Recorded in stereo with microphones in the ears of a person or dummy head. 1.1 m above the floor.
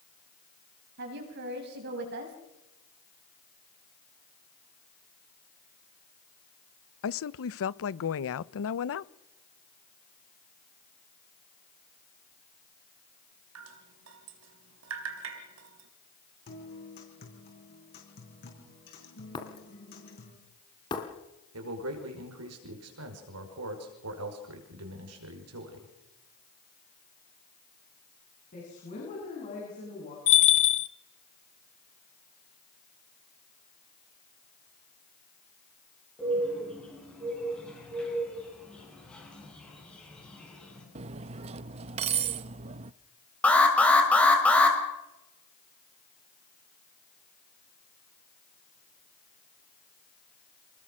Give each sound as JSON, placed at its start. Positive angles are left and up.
{"t": 1.0, "sound": "a woman speaking", "side_deg": -55, "distance_m": 7.0}
{"t": 7.0, "sound": "a woman speaking", "side_deg": 70, "distance_m": 0.8}
{"t": 13.6, "sound": "dripping", "side_deg": -75, "distance_m": 3.0}
{"t": 16.5, "sound": "a guitar", "side_deg": 45, "distance_m": 5.5}
{"t": 19.4, "sound": "breaking glass", "side_deg": 25, "distance_m": 3.0}
{"t": 21.5, "sound": "a man speaking", "side_deg": -85, "distance_m": 5.0}
{"t": 28.5, "sound": "a woman speaking", "side_deg": 40, "distance_m": 10.0}
{"t": 30.3, "sound": "a bell", "side_deg": 30, "distance_m": 1.1}
{"t": 36.2, "sound": "a bird", "side_deg": 5, "distance_m": 9.0}
{"t": 41.0, "sound": "cutlery clinking", "side_deg": -35, "distance_m": 0.6}
{"t": 43.4, "sound": "an alarm", "side_deg": 5, "distance_m": 4.5}